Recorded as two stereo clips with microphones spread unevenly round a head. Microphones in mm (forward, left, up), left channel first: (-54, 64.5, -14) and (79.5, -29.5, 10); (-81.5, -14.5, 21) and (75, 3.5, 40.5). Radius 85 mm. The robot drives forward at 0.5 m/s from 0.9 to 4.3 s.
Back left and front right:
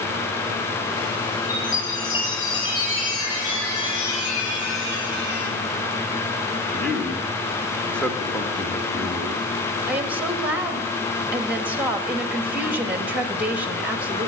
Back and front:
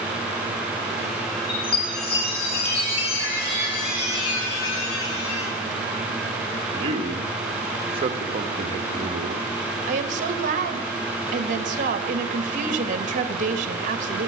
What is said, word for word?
took ultimate rule. I am so glad. And then stopped in a confusion and trepidation absolute.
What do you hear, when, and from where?
1.5 s a chime: 145° right, 7 m; by 5.5 s 150° right, 8 m
6.7 s a man speaking: 65° left, 1.8 m
9.9 s a woman speaking: 50° left, 1.9 m